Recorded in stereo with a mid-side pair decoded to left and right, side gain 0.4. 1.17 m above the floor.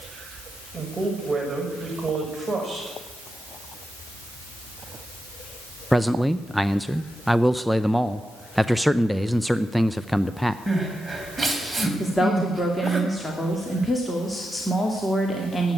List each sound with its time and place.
0.7 s a woman speaking: 30° right, 6.5 m
5.9 s a man speaking: straight ahead, 0.6 m
10.7 s crying: 15° right, 3.5 m
12.0 s a woman speaking: 10° left, 2.5 m